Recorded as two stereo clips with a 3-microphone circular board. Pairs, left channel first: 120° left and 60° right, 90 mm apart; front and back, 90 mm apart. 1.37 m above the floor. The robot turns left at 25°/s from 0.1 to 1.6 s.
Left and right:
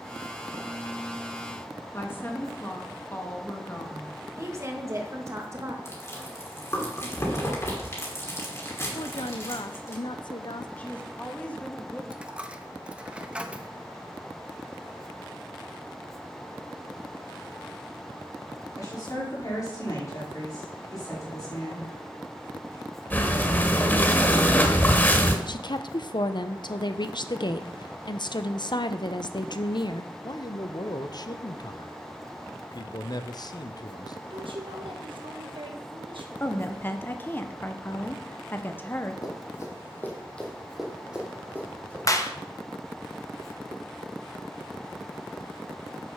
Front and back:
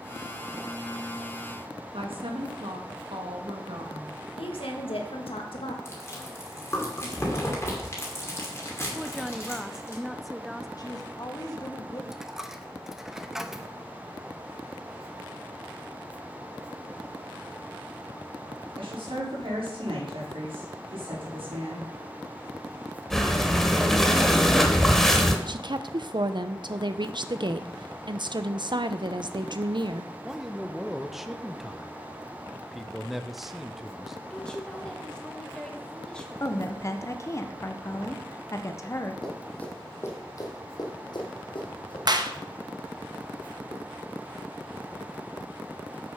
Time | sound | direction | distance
1.9 | a woman speaking | 175° right | 1.8 m
4.4 | a woman speaking | straight ahead | 1.8 m
5.8 | chewing | 60° left | 2.5 m
8.9 | a woman speaking | 90° left | 0.6 m
10.8 | a woman speaking | 45° left | 1.6 m
12.1 | a dropped coin | 105° right | 0.6 m
18.8 | a woman speaking | 170° left | 4.5 m
23.1 | breathing | 85° left | 1.2 m
25.5 | a woman speaking | 150° left | 0.6 m
30.2 | a man speaking | 95° left | 0.7 m
34.3 | a woman speaking | 80° right | 1.7 m
36.4 | a woman speaking | 55° left | 0.9 m
39.2 | running footsteps | 85° left | 2.5 m
42.1 | a clap | 160° left | 0.8 m